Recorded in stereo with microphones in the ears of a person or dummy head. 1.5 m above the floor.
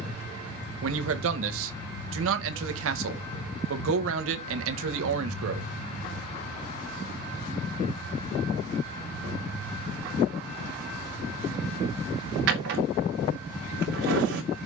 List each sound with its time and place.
0.8 s a man speaking: 85° right, 1.4 m
12.5 s a drawer: 75° right (ahead or behind), 2 m